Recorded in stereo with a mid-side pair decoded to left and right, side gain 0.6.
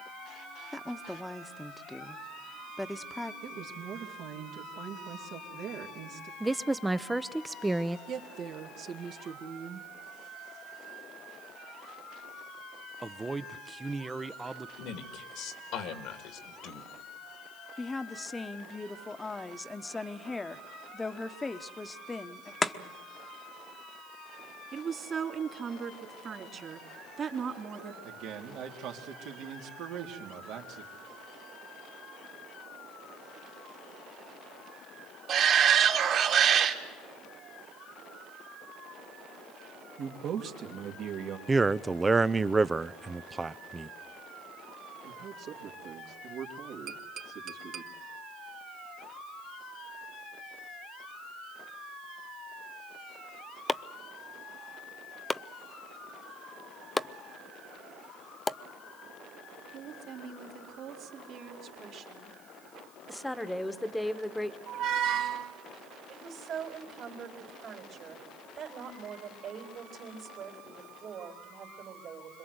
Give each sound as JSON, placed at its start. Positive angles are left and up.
{"t": 0.7, "sound": "a woman speaking", "azimuth_deg": 5, "distance_m": 1.3}
{"t": 3.4, "sound": "a woman speaking", "azimuth_deg": -65, "distance_m": 3.0}
{"t": 6.4, "sound": "a woman speaking", "azimuth_deg": -10, "distance_m": 0.8}
{"t": 8.1, "sound": "a woman speaking", "azimuth_deg": -55, "distance_m": 1.8}
{"t": 13.0, "sound": "a man speaking", "azimuth_deg": -15, "distance_m": 0.9}
{"t": 14.8, "sound": "a man speaking", "azimuth_deg": 70, "distance_m": 1.9}
{"t": 17.8, "sound": "a woman speaking", "azimuth_deg": 15, "distance_m": 1.2}
{"t": 22.6, "sound": "chopping", "azimuth_deg": 20, "distance_m": 1.3}
{"t": 24.7, "sound": "a woman speaking", "azimuth_deg": -40, "distance_m": 3.0}
{"t": 28.0, "sound": "a man speaking", "azimuth_deg": -70, "distance_m": 3.0}
{"t": 35.3, "sound": "a shout", "azimuth_deg": -55, "distance_m": 3.5}
{"t": 40.0, "sound": "a man speaking", "azimuth_deg": -55, "distance_m": 2.5}
{"t": 41.5, "sound": "a man speaking", "azimuth_deg": -20, "distance_m": 0.6}
{"t": 45.0, "sound": "a man speaking", "azimuth_deg": -60, "distance_m": 2.5}
{"t": 46.9, "sound": "tapping", "azimuth_deg": -50, "distance_m": 3.0}
{"t": 53.7, "sound": "chopping", "azimuth_deg": 10, "distance_m": 0.5}
{"t": 59.7, "sound": "a woman speaking", "azimuth_deg": -60, "distance_m": 3.5}
{"t": 63.1, "sound": "a woman speaking", "azimuth_deg": 5, "distance_m": 1.4}
{"t": 64.7, "sound": "a squeak", "azimuth_deg": -65, "distance_m": 1.3}
{"t": 66.1, "sound": "a woman speaking", "azimuth_deg": -50, "distance_m": 4.0}